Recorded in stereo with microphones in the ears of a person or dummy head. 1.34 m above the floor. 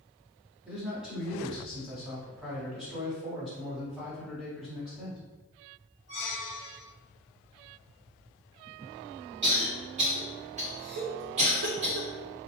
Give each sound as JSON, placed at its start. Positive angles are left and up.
{"t": 0.7, "sound": "a man speaking", "side_deg": -5, "distance_m": 1.2}
{"t": 6.1, "sound": "a squeak", "side_deg": -10, "distance_m": 1.0}
{"t": 9.4, "sound": "a cough", "side_deg": -35, "distance_m": 0.9}